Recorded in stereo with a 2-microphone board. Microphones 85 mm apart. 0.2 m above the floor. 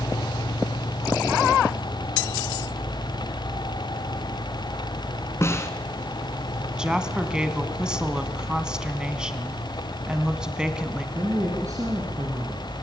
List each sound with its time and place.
5.4 s a snare drum: 30° left (ahead or behind), 1.6 m
6.8 s a woman speaking: 10° right (ahead or behind), 1.3 m
11.2 s a woman speaking: 40° right (ahead or behind), 2.5 m